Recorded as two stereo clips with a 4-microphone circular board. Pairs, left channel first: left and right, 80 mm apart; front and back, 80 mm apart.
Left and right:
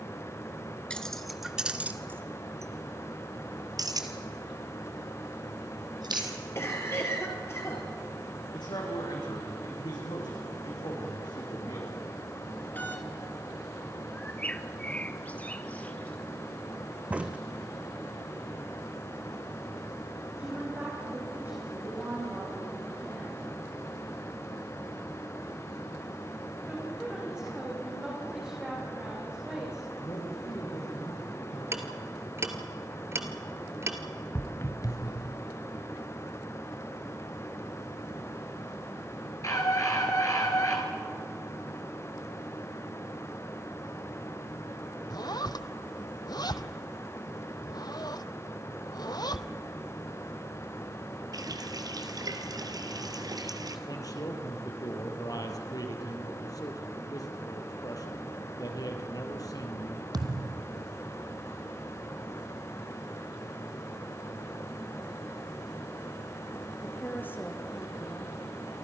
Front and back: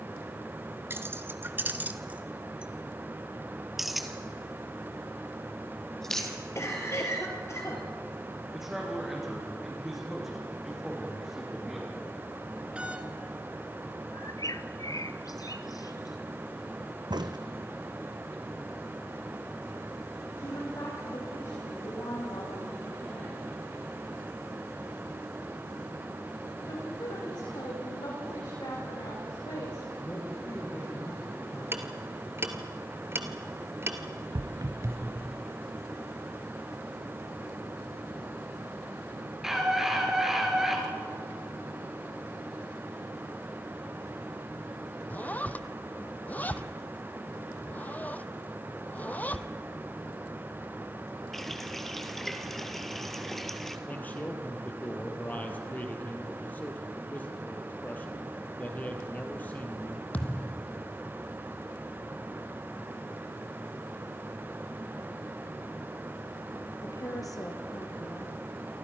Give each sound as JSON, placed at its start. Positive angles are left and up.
{"t": 0.9, "sound": "keys jangling", "azimuth_deg": 160, "distance_m": 1.2}
{"t": 6.5, "sound": "a cough", "azimuth_deg": 45, "distance_m": 3.0}
{"t": 8.5, "sound": "a man speaking", "azimuth_deg": 95, "distance_m": 7.5}
{"t": 12.8, "sound": "a doorbell", "azimuth_deg": 120, "distance_m": 2.0}
{"t": 14.1, "sound": "a bird", "azimuth_deg": 25, "distance_m": 1.1}
{"t": 17.1, "sound": "a crack", "azimuth_deg": -160, "distance_m": 1.3}
{"t": 20.4, "sound": "a woman speaking", "azimuth_deg": -30, "distance_m": 7.0}
{"t": 26.7, "sound": "a woman speaking", "azimuth_deg": -10, "distance_m": 9.0}
{"t": 30.0, "sound": "a man speaking", "azimuth_deg": 55, "distance_m": 6.5}
{"t": 31.7, "sound": "ticking", "azimuth_deg": -130, "distance_m": 1.7}
{"t": 34.4, "sound": "footsteps", "azimuth_deg": 165, "distance_m": 1.0}
{"t": 39.4, "sound": "a scream", "azimuth_deg": 95, "distance_m": 2.5}
{"t": 45.1, "sound": "a zipper", "azimuth_deg": 70, "distance_m": 0.8}
{"t": 51.3, "sound": "a running tap", "azimuth_deg": -85, "distance_m": 1.6}
{"t": 53.9, "sound": "a man speaking", "azimuth_deg": 65, "distance_m": 3.5}
{"t": 60.1, "sound": "a thud", "azimuth_deg": -70, "distance_m": 1.5}
{"t": 66.8, "sound": "a woman speaking", "azimuth_deg": 30, "distance_m": 3.0}